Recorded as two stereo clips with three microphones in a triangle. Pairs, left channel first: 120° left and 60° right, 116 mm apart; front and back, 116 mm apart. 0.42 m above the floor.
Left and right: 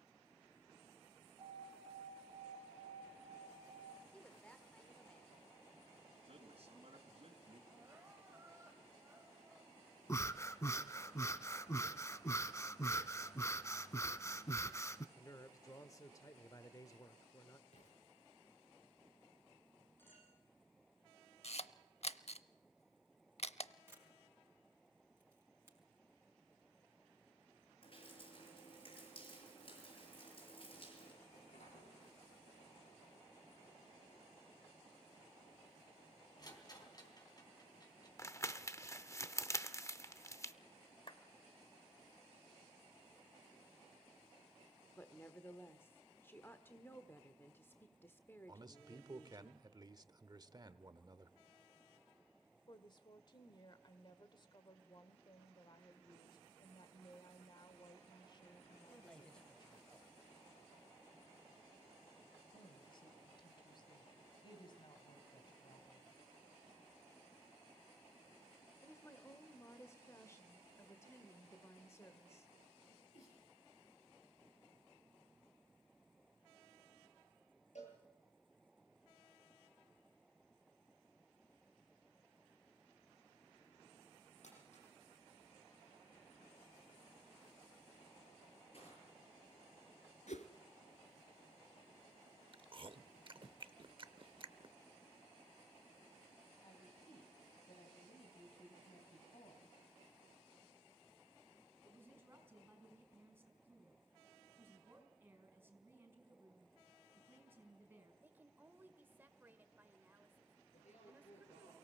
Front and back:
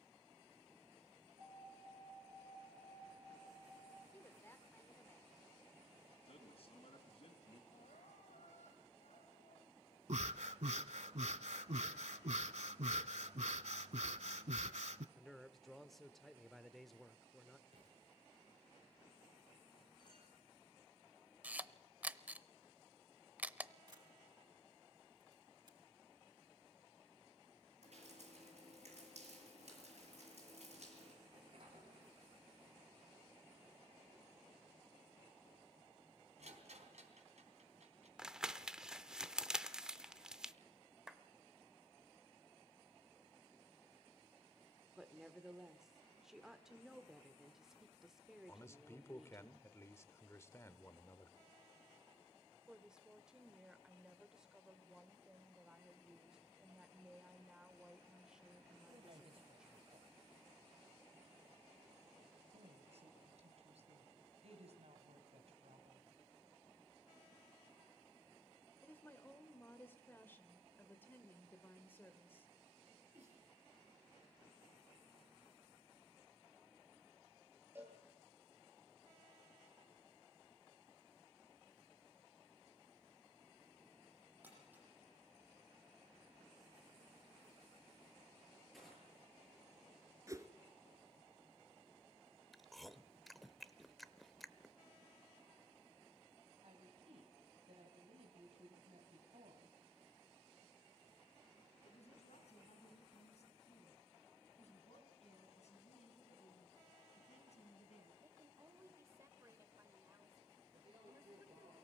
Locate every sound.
1.4 s an alarm: 170° left, 4 m
4.1 s a woman speaking: 50° left, 1.4 m
6.2 s a man speaking: 20° right, 3 m
7.7 s crying: 10° left, 7 m
10.1 s breathing: 175° right, 0.8 m
15.2 s a man speaking: 85° left, 0.9 m
17.7 s an explosion: 145° left, 7.5 m
20.0 s a clink: 50° left, 9.5 m
21.4 s a camera shutter: 105° left, 0.6 m
23.9 s a camera shutter: 130° right, 5 m
27.8 s dripping: 155° left, 7.5 m
31.3 s a sliding door: 135° left, 6.5 m
36.4 s a rattle: 175° left, 4 m
38.2 s crumpling: 105° left, 0.6 m
41.1 s a clap: 95° left, 1.2 m
45.0 s a woman speaking: 100° left, 1.1 m
48.5 s a man speaking: 50° right, 1.1 m
52.7 s a woman speaking: 100° left, 1.3 m
58.9 s a man speaking: 160° right, 1.7 m
62.5 s a woman speaking: 165° left, 3 m
68.8 s a woman speaking: 65° left, 1.7 m
72.9 s a sneeze: 105° left, 9 m
77.8 s a cowbell: 110° left, 9.5 m
84.4 s crumpling: 105° left, 10 m
88.7 s crushing: 90° left, 8.5 m
90.3 s a whoosh: 115° left, 1.7 m
92.5 s chewing: 90° right, 0.7 m
96.6 s a woman speaking: 155° left, 2.5 m
101.8 s a woman speaking: 10° left, 4.5 m
108.2 s a woman speaking: 130° right, 1.6 m
110.7 s a woman speaking: 135° left, 7.5 m